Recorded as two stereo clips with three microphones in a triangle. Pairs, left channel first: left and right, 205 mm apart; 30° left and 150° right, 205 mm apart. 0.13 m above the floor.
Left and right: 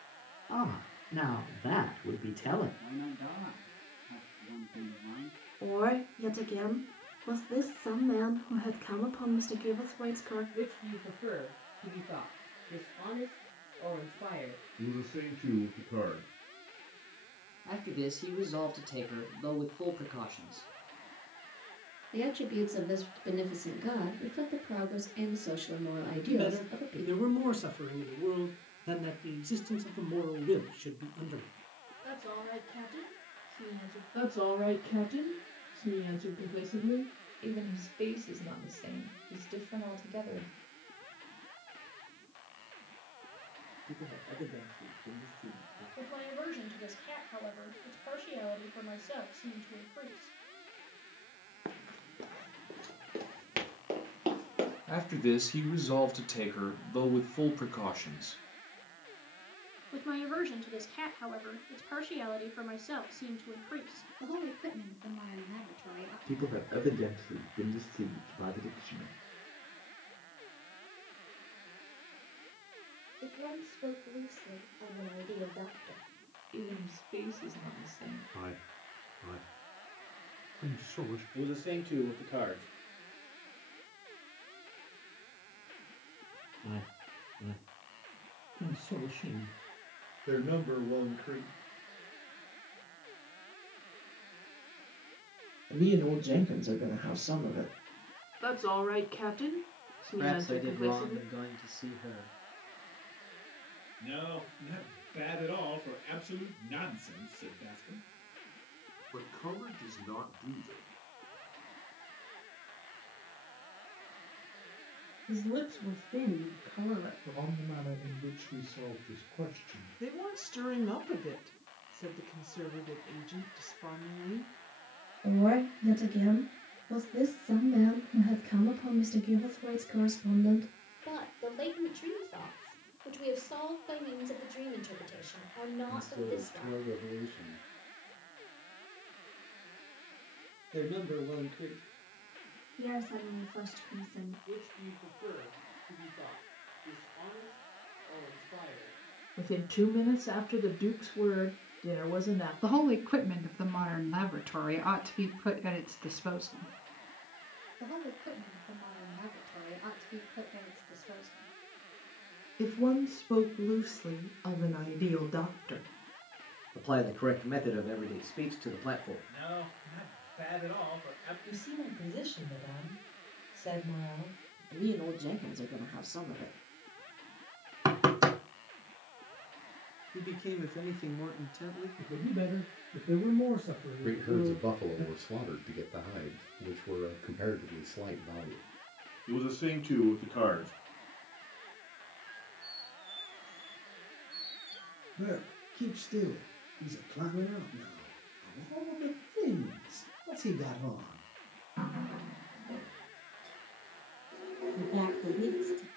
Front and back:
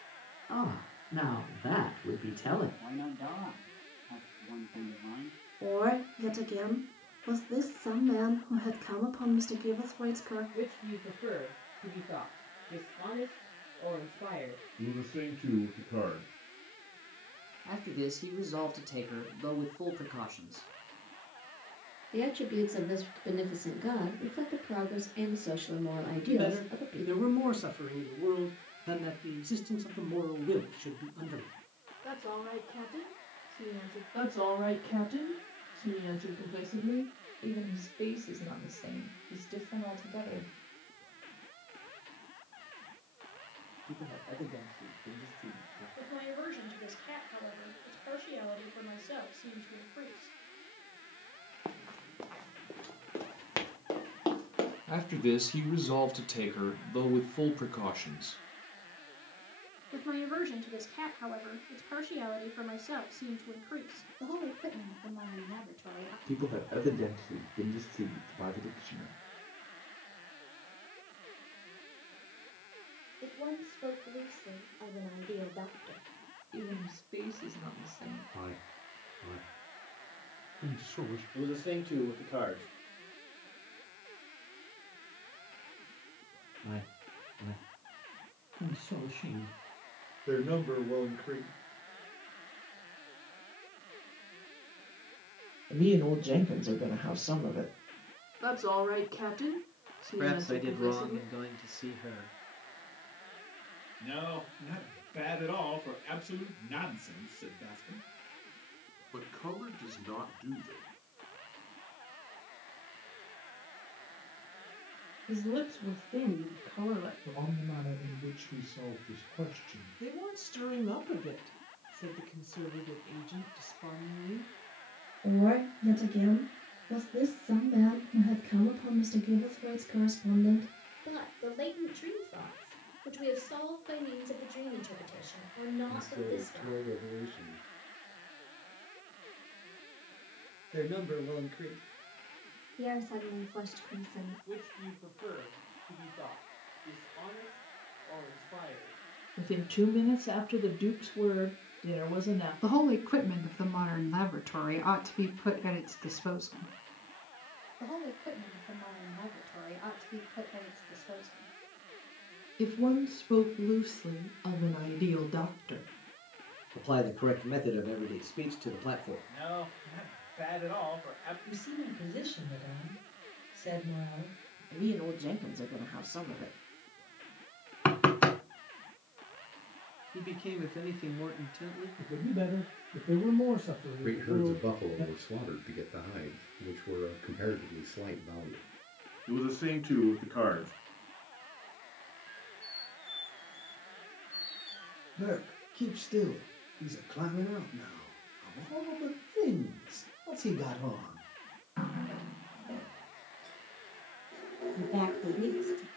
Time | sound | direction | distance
0.5 | a man speaking | 80° left | 1.8 m
2.8 | a man speaking | 90° right | 5.5 m
5.6 | a woman speaking | 155° left | 1.2 m
10.5 | a man speaking | 120° right | 1.7 m
14.8 | a man speaking | 110° right | 2.5 m
17.6 | a man speaking | 110° right | 1.1 m
22.1 | a woman speaking | 70° right | 3 m
26.0 | a man speaking | 110° right | 1.3 m
32.0 | a woman speaking | 75° right | 4.5 m
34.1 | a woman speaking | 90° right | 4.5 m
37.4 | a woman speaking | 40° right | 3.5 m
43.9 | a man speaking | 95° right | 5 m
46.0 | a woman speaking | 30° left | 2.5 m
51.6 | running footsteps | 85° right | 0.7 m
54.9 | a man speaking | 45° left | 1.3 m
59.9 | a woman speaking | 170° left | 1.1 m
64.2 | a woman speaking | 80° right | 2.5 m
66.3 | a man speaking | 95° right | 5 m
73.2 | a woman speaking | 55° right | 3.5 m
76.5 | a woman speaking | 95° right | 1.6 m
78.3 | a man speaking | 150° right | 1.1 m
81.3 | a man speaking | 85° right | 4.5 m
86.6 | a man speaking | 40° left | 3 m
90.3 | a man speaking | 75° right | 5.5 m
95.7 | a woman speaking | 65° right | 3 m
98.4 | a woman speaking | 165° left | 1.1 m
100.2 | a man speaking | 70° right | 1.1 m
104.0 | a man speaking | 60° right | 3 m
109.1 | a man speaking | 120° left | 1.3 m
115.3 | a woman speaking | 95° right | 3 m
117.2 | a man speaking | 60° right | 2.5 m
120.0 | a woman speaking | 5° right | 1.6 m
125.2 | a woman speaking | 100° right | 2.5 m
131.1 | a woman speaking | 25° left | 3 m
135.9 | a man speaking | 115° right | 1.6 m
140.7 | a man speaking | 45° right | 2.0 m
142.8 | a woman speaking | 65° right | 4.5 m
144.5 | a man speaking | 70° right | 4 m
149.4 | a woman speaking | 40° left | 1.8 m
152.6 | a woman speaking | 20° right | 1.4 m
157.8 | a woman speaking | 55° right | 4 m
162.6 | a woman speaking | 35° left | 1.7 m
166.8 | a man speaking | 15° left | 1.8 m
169.3 | a man speaking | 80° right | 5.5 m
171.4 | a woman speaking | 20° left | 3 m
174.7 | a woman speaking | 85° right | 1.3 m
177.8 | knocking | 45° right | 0.8 m
180.1 | a man speaking | 135° left | 1.1 m
182.0 | a man speaking | 105° right | 3.5 m
184.0 | a man speaking | 130° right | 1.3 m
189.3 | a man speaking | 95° left | 1.4 m
192.3 | a squeak | 65° right | 5.5 m
195.2 | a man speaking | 65° right | 3.5 m
201.8 | a running tap | 60° right | 1.9 m
204.8 | a woman speaking | 100° right | 3 m